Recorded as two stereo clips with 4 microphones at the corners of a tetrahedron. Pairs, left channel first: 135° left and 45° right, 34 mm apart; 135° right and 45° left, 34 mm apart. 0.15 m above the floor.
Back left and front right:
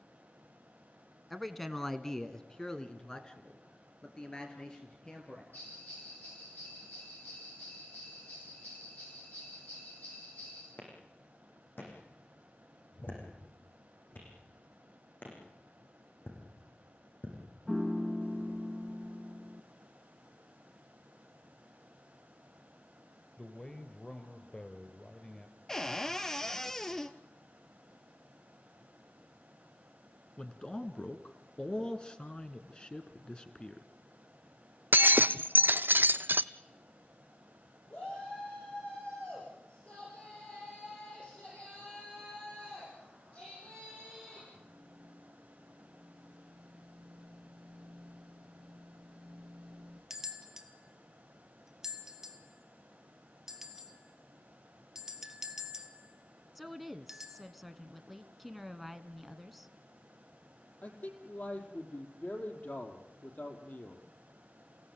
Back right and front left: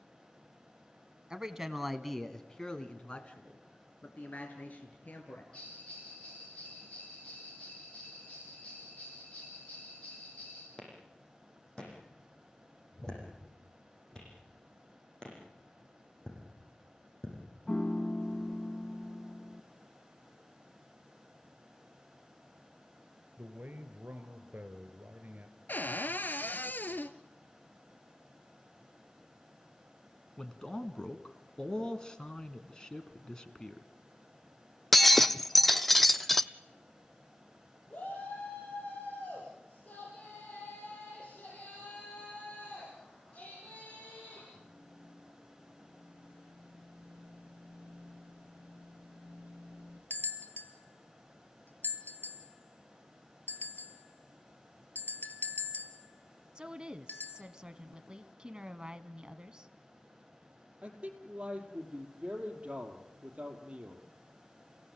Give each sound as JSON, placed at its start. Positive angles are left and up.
{"t": 1.3, "sound": "a man speaking", "azimuth_deg": 55, "distance_m": 1.5}
{"t": 5.5, "sound": "a bell", "azimuth_deg": 165, "distance_m": 6.5}
{"t": 10.8, "sound": "a clap", "azimuth_deg": 155, "distance_m": 7.5}
{"t": 17.7, "sound": "a piano", "azimuth_deg": -125, "distance_m": 0.7}
{"t": 23.4, "sound": "a man speaking", "azimuth_deg": 70, "distance_m": 2.5}
{"t": 25.7, "sound": "a cupboard door", "azimuth_deg": -150, "distance_m": 1.1}
{"t": 30.4, "sound": "a man speaking", "azimuth_deg": 175, "distance_m": 1.4}
{"t": 34.9, "sound": "breaking glass", "azimuth_deg": -50, "distance_m": 0.5}
{"t": 37.9, "sound": "a shout", "azimuth_deg": -175, "distance_m": 6.5}
{"t": 44.5, "sound": "a microwave", "azimuth_deg": -140, "distance_m": 8.0}
{"t": 50.1, "sound": "a bell", "azimuth_deg": -120, "distance_m": 1.6}
{"t": 56.5, "sound": "a woman speaking", "azimuth_deg": 45, "distance_m": 1.1}
{"t": 60.8, "sound": "a man speaking", "azimuth_deg": 100, "distance_m": 3.5}